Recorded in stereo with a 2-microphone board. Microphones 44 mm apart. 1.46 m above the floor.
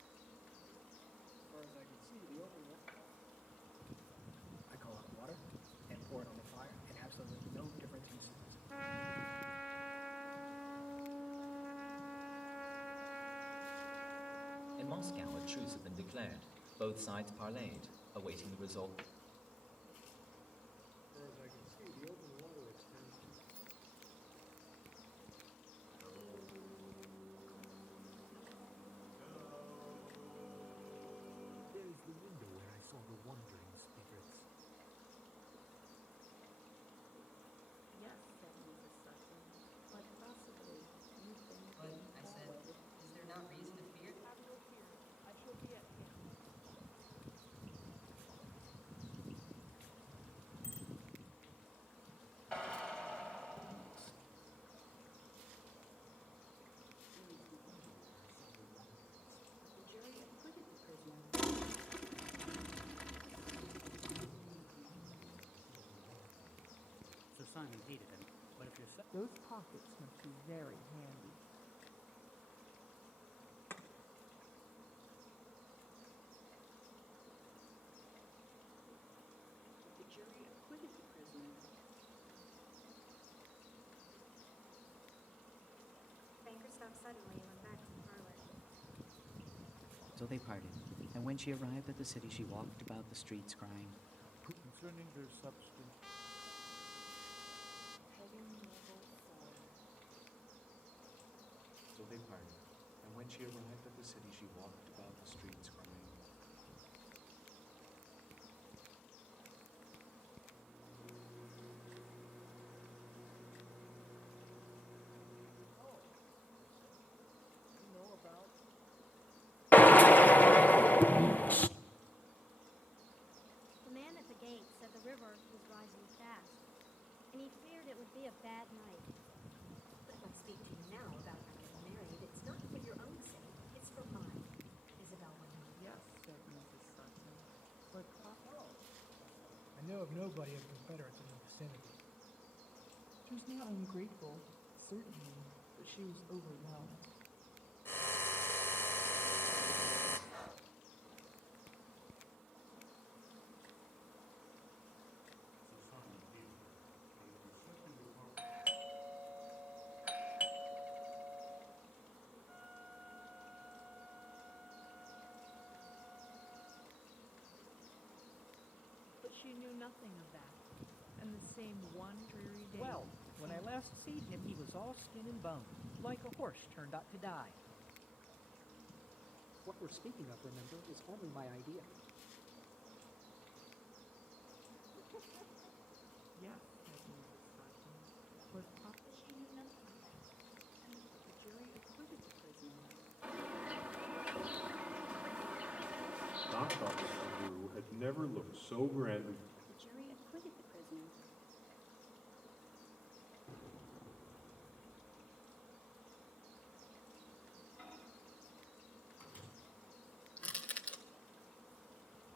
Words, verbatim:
As far as I can see, the opening it. I call hot water and pour it on the fire, and absolutely no difference in size. In Moscow, a truce had been declared. Both sides parleyed, awaiting the result. As far as I can see, the open water extends. There is the window where I saw the wandering spirits. Yes, said Missus Sutton, but possibly you think... But, I said, is there not reason to fear? Have no fear. I shall be at hand. The jury acquitted the prisoner. Sir Simon hated him, but if you're... Those pockets must be very handy. The jury acquitted the prisoner. Banker stopped suddenly and went back to the parlor. So they parted, and when she arrived at the city, she walked about the streets crying, concerning their substance. So they parted, and when she arrived at the city, she walked about the streets crying. The man at the gate said the river was rising fast, and he feared it would be a bad night. But if I speak to you now about not getting married, it's not for your own sake, it's for mine. Isabel went on. Yes, said Missus Sutton. But Papa, I know of nobody of Confederates in the vicinity. She was not ungrateful, certainly, but she was overwhelmed. She knew nothing of that, and the same one dreary day... Well, when I last seed him, he was all skin and bone, like a horse turned out to die. What we're speaking of, remember, is only my idea. Yes, said Missus Sutton, but Papa, she knew nothing of that, and the jury acquitted the prisoner. Doc Officer Lou had never looked so grand. The jury acquitted the prisoner.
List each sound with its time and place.
1.5 s a man speaking: 5° left (ahead or behind), 2 m
2.9 s a gunshot: 15° left (ahead or behind), 5 m
4.7 s a man speaking: 45° left (ahead or behind), 3 m
8.7 s a trumpet: 10° left (ahead or behind), 2.5 m
14.8 s a man speaking: 20° right (ahead or behind), 2.5 m
19.0 s a cupboard door: 10° right (ahead or behind), 0.6 m
21.1 s a man speaking: 20° right (ahead or behind), 3.5 m
23.4 s keys jangling: 30° left (ahead or behind), 2.5 m
25.9 s singing: 15° left (ahead or behind), 8 m
31.7 s a man speaking: 55° right (ahead or behind), 0.8 m
38.0 s a woman speaking: 60° left (ahead or behind), 3 m
41.8 s a man speaking: 5° left (ahead or behind), 7.5 m
44.2 s a woman speaking: 55° left (ahead or behind), 1.0 m
50.6 s a bicycle bell: 80° left, 5 m
52.5 s a drill: 20° left (ahead or behind), 3 m
57.1 s a man speaking: 75° left (ahead or behind), 3 m
59.6 s a woman speaking: 65° left (ahead or behind), 4.5 m
61.3 s crumpling: 20° left (ahead or behind), 2 m
64.4 s a man speaking: 70° left (ahead or behind), 9 m
67.3 s a man speaking: 50° left (ahead or behind), 0.9 m
69.1 s a woman speaking: 55° left (ahead or behind), 0.7 m
73.7 s chopping: 60° left (ahead or behind), 3 m
79.8 s a woman speaking: 5° left (ahead or behind), 4 m
86.4 s a woman speaking: 10° left (ahead or behind), 5 m
90.2 s a man speaking: 10° right (ahead or behind), 1.0 m
94.6 s a man speaking: 50° right (ahead or behind), 0.7 m
96.0 s a trumpet: 10° right (ahead or behind), 0.7 m
98.1 s a woman speaking: 45° left (ahead or behind), 3.5 m
102.0 s a man speaking: 10° right (ahead or behind), 2 m
105.3 s an explosion: 35° left (ahead or behind), 4 m
110.5 s a microwave: 5° left (ahead or behind), 3.5 m
115.8 s a man speaking: 25° left (ahead or behind), 1.3 m
119.7 s a drill: 40° left (ahead or behind), 0.7 m
123.8 s a woman speaking: 5° left (ahead or behind), 1.0 m
130.1 s a woman speaking: 40° left (ahead or behind), 5 m
135.8 s a woman speaking: 80° left, 1.1 m
138.4 s a man speaking: 55° left (ahead or behind), 3 m
139.8 s a man speaking: 45° right (ahead or behind), 1.2 m
143.3 s a woman speaking: 40° left (ahead or behind), 2 m
147.8 s a drill: 60° left (ahead or behind), 2.5 m
150.3 s breathing: 5° left (ahead or behind), 1.2 m
155.6 s a man speaking: 55° left (ahead or behind), 10 m
158.4 s a doorbell: 30° right (ahead or behind), 1.9 m
162.5 s a flute: 15° right (ahead or behind), 2 m
169.2 s a woman speaking: 40° left (ahead or behind), 0.5 m
172.7 s a man speaking: 35° left (ahead or behind), 0.6 m
179.7 s a man speaking: 30° right (ahead or behind), 1.1 m
184.7 s laughter: 85° left, 2.5 m
186.4 s a woman speaking: 35° right (ahead or behind), 1.5 m
189.0 s a woman speaking: 5° right (ahead or behind), 8 m
191.1 s a woman speaking: 85° left, 3 m
193.2 s a bird: 25° right (ahead or behind), 1.0 m
196.5 s a man speaking: 5° right (ahead or behind), 1.9 m
199.5 s a woman speaking: 5° left (ahead or behind), 3 m
203.5 s an explosion: 75° left (ahead or behind), 2.5 m
207.8 s a microwave: 35° left (ahead or behind), 10 m
210.4 s crushing: 30° left (ahead or behind), 1.7 m